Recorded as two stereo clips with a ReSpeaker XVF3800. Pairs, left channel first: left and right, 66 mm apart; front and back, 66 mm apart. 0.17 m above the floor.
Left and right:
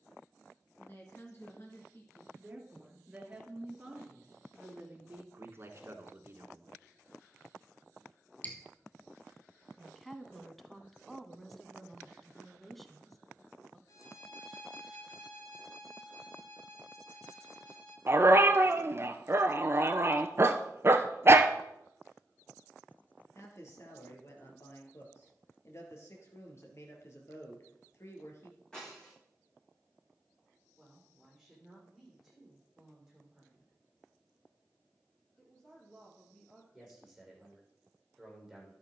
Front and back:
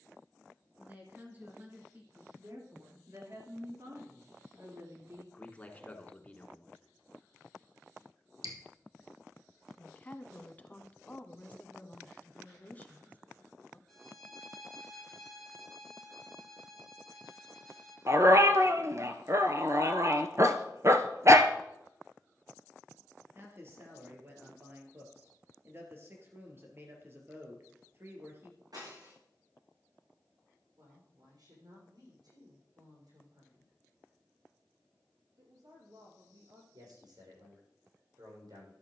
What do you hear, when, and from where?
0.8 s a woman speaking: 125° left, 2.0 m
2.4 s a woman speaking: 160° right, 2.5 m
5.3 s a man speaking: 60° right, 1.9 m
8.4 s dripping: 155° left, 1.5 m
9.8 s a woman speaking: 5° left, 1.0 m
13.9 s a violin: 85° left, 3 m
18.1 s a dog barking: 140° right, 0.8 m
23.4 s a man speaking: 130° left, 3 m
28.7 s breaking glass: 170° left, 5.5 m
30.8 s a woman speaking: straight behind, 7 m
35.4 s a woman speaking: 170° left, 5 m
36.7 s a man speaking: straight behind, 7 m